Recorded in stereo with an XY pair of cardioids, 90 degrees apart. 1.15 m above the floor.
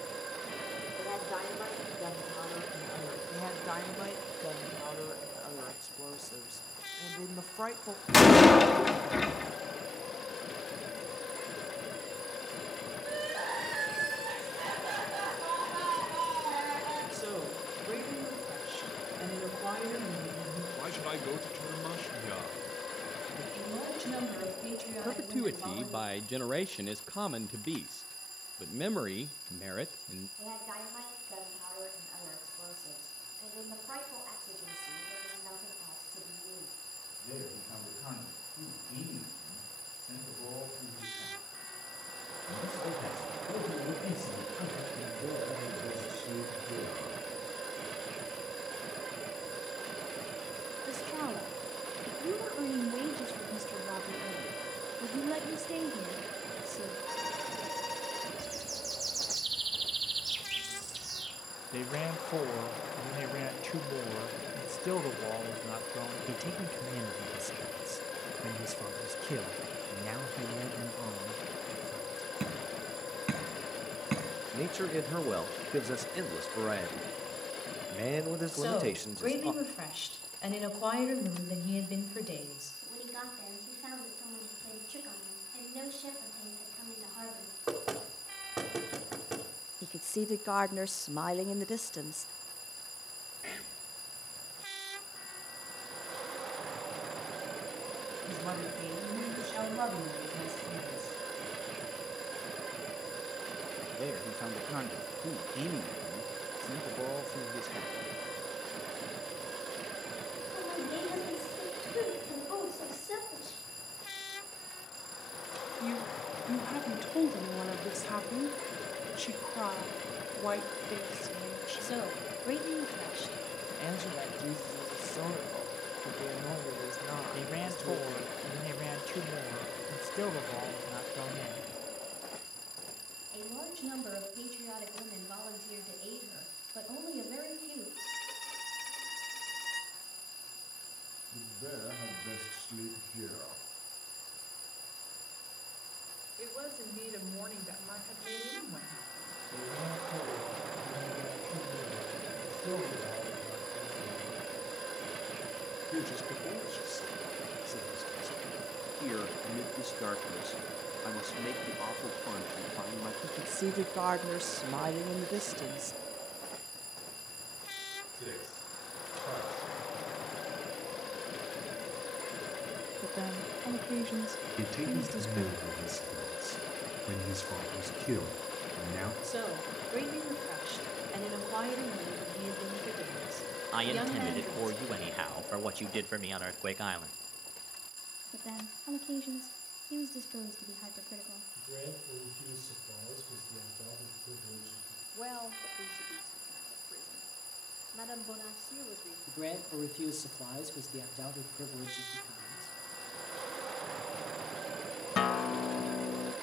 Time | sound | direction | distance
1.0 | a woman speaking | 25° left | 3.5 m
3.3 | a woman speaking | straight ahead | 1.3 m
8.1 | a door slam | 25° left | 2.0 m
13.0 | crying | 60° right | 7.5 m
17.1 | a woman speaking | 15° right | 4 m
20.7 | a man speaking | 50° left | 1.0 m
23.5 | a woman speaking | 25° right | 7.5 m
24.9 | a man speaking | 5° right | 0.5 m
30.4 | a woman speaking | 40° right | 8 m
37.2 | a man speaking | 65° left | 9.5 m
42.5 | a man speaking | 65° left | 5 m
44.9 | a man speaking | 50° right | 10 m
50.9 | a woman speaking | 45° right | 1.9 m
57.1 | a violin | 25° left | 3 m
58.4 | a bird | 35° right | 1.7 m
61.7 | a man speaking | 55° left | 0.9 m
66.3 | a man speaking | 10° right | 0.7 m
72.4 | hammering | 45° right | 6 m
74.5 | a man speaking | 10° right | 1.0 m
78.5 | a woman speaking | 40° left | 4.5 m
82.8 | a woman speaking | 60° right | 9 m
87.7 | knocking | 35° right | 3 m
89.8 | a woman speaking | 15° left | 0.6 m
93.4 | whispering | 15° left | 3.5 m
98.3 | a woman speaking | 60° right | 9.5 m
103.9 | a man speaking | 30° right | 0.8 m
110.5 | a woman speaking | 55° left | 6.5 m
115.8 | a woman speaking | 40° left | 2 m
121.8 | a woman speaking | 65° left | 1.7 m
123.7 | a woman speaking | 65° left | 1.2 m
127.3 | a man speaking | 55° left | 0.7 m
133.3 | a woman speaking | 55° right | 7 m
138.0 | a violin | 15° left | 3.5 m
141.3 | a man speaking | 35° right | 6.5 m
146.4 | a woman speaking | 25° right | 4.5 m
149.5 | a man speaking | 30° right | 5.5 m
155.9 | a man speaking | 15° left | 3 m
159.0 | a man speaking | 20° left | 1.6 m
163.2 | a woman speaking | 60° right | 0.6 m
168.2 | a man speaking | 40° right | 10 m
173.0 | a woman speaking | 20° right | 0.7 m
174.6 | a man speaking | straight ahead | 1.8 m
179.2 | a woman speaking | 35° right | 3 m
183.7 | a man speaking | 50° right | 0.8 m
188.3 | a woman speaking | 35° right | 1.5 m
191.6 | a man speaking | 60° right | 4 m
195.1 | a woman speaking | 25° left | 2.5 m
199.3 | a man speaking | 35° left | 3 m
205.2 | a guitar | 60° left | 0.7 m